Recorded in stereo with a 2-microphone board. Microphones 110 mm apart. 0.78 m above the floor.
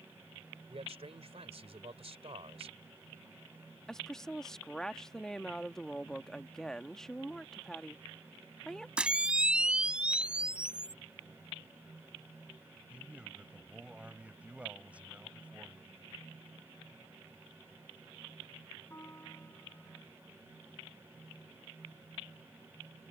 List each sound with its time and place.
0.7 s a man speaking: 65° right (ahead or behind)
3.9 s a woman speaking: 5° left (ahead or behind)
9.0 s a camera shutter: 10° right (ahead or behind)
12.9 s a man speaking: 10° right (ahead or behind)
18.9 s a piano: 20° left (ahead or behind)